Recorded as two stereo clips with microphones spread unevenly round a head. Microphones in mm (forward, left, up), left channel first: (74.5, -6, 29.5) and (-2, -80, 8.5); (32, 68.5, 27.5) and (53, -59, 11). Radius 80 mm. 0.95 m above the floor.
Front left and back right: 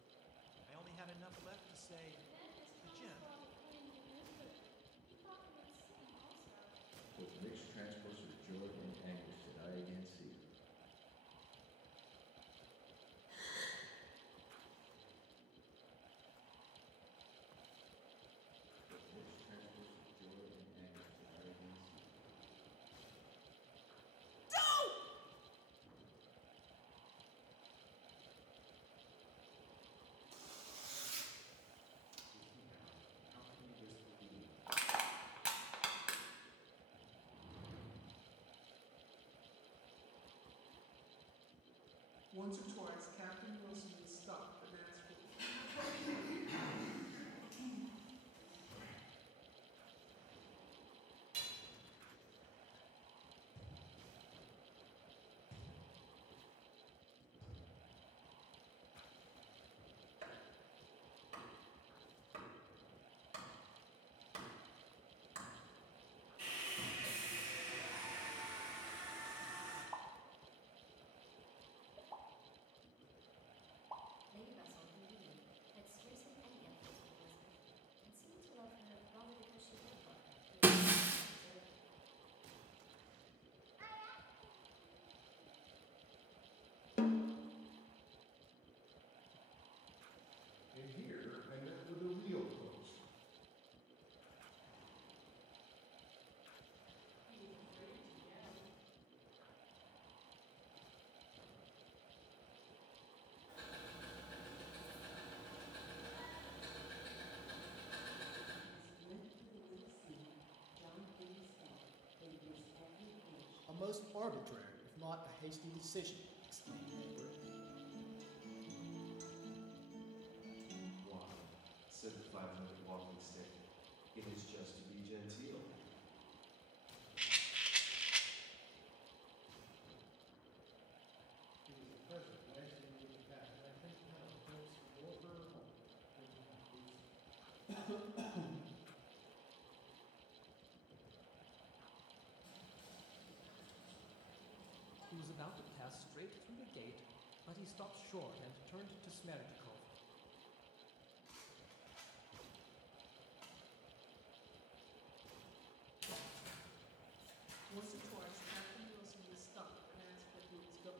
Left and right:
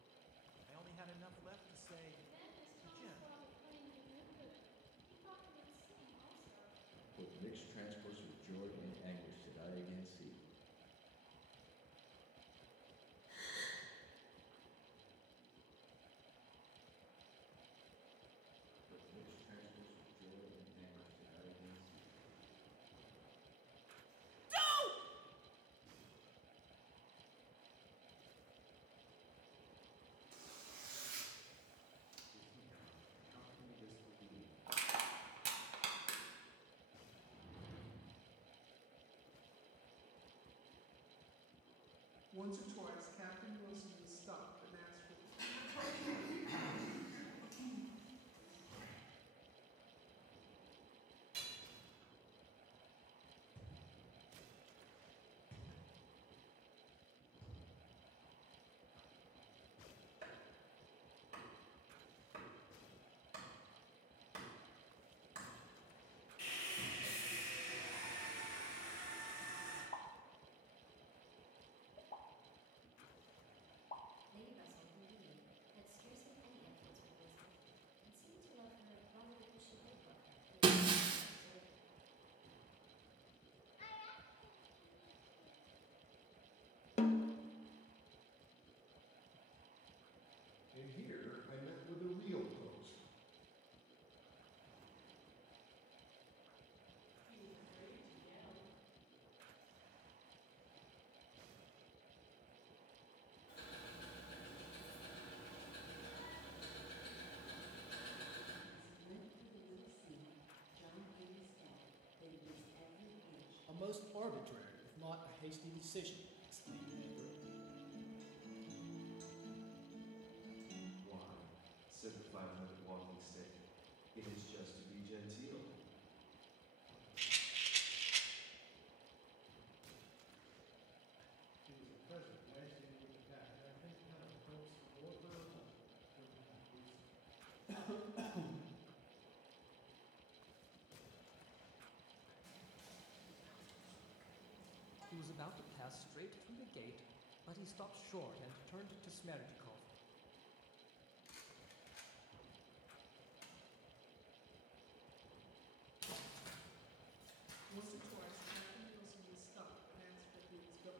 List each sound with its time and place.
0.7 s a man speaking: 70° right, 0.6 m
2.3 s a woman speaking: 125° right, 1.8 m
7.2 s a man speaking: 70° left, 1.1 m
13.3 s a gasp: 110° left, 3 m
18.9 s a man speaking: 115° right, 1.8 m
24.5 s a shout: 15° right, 0.5 m
30.3 s a zipper: 115° right, 1.2 m
32.3 s a man speaking: 145° right, 2.0 m
34.7 s crushing: 50° right, 1.2 m
37.2 s a whoosh: 175° right, 1.0 m
42.3 s a woman speaking: 140° right, 1.7 m
45.2 s throat clearing: 40° left, 2.5 m
51.3 s hammering: 135° right, 1.7 m
53.5 s a thud: 25° left, 3 m
60.2 s chopping: 130° right, 2.5 m
66.4 s sawing: 145° left, 2.5 m
69.9 s a pop: 150° left, 0.6 m
74.3 s a woman speaking: 65° right, 2 m
80.6 s breaking glass: 65° right, 0.6 m
83.8 s a child speaking: 155° left, 0.5 m
87.0 s a snare drum: 65° left, 0.6 m
90.7 s a man speaking: 60° left, 1.1 m
97.3 s a woman speaking: 75° left, 3.5 m
103.5 s ticking: 130° left, 3.5 m
108.7 s a woman speaking: 90° left, 1.8 m
113.7 s a man speaking: 105° right, 0.8 m
116.7 s a guitar: 140° right, 1.3 m
121.0 s a man speaking: 130° right, 2 m
127.2 s a rattle: 50° right, 0.6 m
131.7 s a man speaking: 145° left, 1.4 m
137.7 s a cough: 25° left, 1.0 m
142.4 s whispering: 5° left, 1.1 m
145.1 s a man speaking: 60° left, 0.6 m
151.2 s a rattle: 125° left, 0.8 m
156.0 s crumpling: 40° left, 1.2 m
157.7 s a woman speaking: 90° right, 1.4 m